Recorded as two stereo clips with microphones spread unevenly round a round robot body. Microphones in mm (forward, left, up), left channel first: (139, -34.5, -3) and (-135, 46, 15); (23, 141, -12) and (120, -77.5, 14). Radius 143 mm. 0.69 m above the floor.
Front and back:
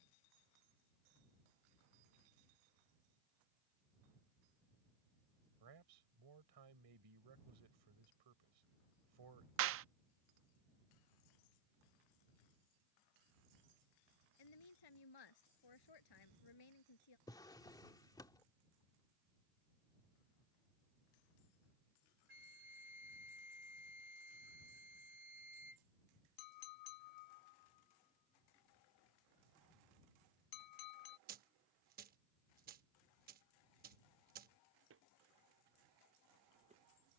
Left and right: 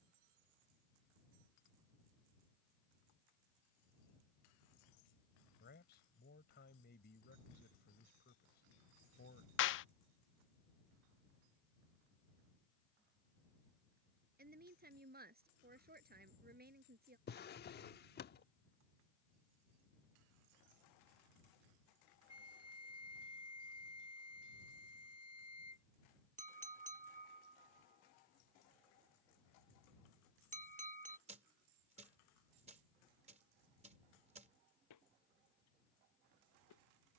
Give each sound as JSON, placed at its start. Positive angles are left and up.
{"t": 5.6, "sound": "a man speaking", "azimuth_deg": 170}
{"t": 9.6, "sound": "a clap", "azimuth_deg": 125}
{"t": 14.4, "sound": "a woman speaking", "azimuth_deg": -15}
{"t": 17.3, "sound": "a drawer", "azimuth_deg": 60}
{"t": 22.3, "sound": "a flute", "azimuth_deg": -145}
{"t": 26.4, "sound": "a clink", "azimuth_deg": -5}
{"t": 31.3, "sound": "a dropped coin", "azimuth_deg": -135}
{"t": 34.9, "sound": "footsteps", "azimuth_deg": 120}